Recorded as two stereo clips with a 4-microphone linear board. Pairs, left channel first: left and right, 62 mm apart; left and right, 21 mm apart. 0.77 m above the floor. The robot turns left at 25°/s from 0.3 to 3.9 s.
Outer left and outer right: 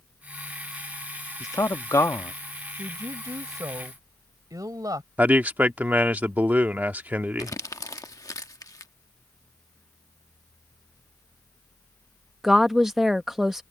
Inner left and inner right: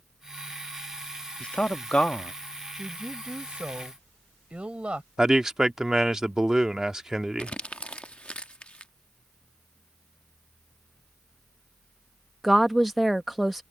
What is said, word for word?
He thought of God. If you do so, ill luck. How do you expect to manage the balloon? Asked Kennedy. God was there close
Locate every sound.
1.4 s a man speaking: 60° left (ahead or behind); by 2.3 s 55° left (ahead or behind)
2.8 s a woman speaking: 70° right (ahead or behind); by 5.1 s 80° right
5.2 s a man speaking: 25° right (ahead or behind)
7.4 s crumpling: 65° left (ahead or behind)
12.4 s a woman speaking: 5° right (ahead or behind)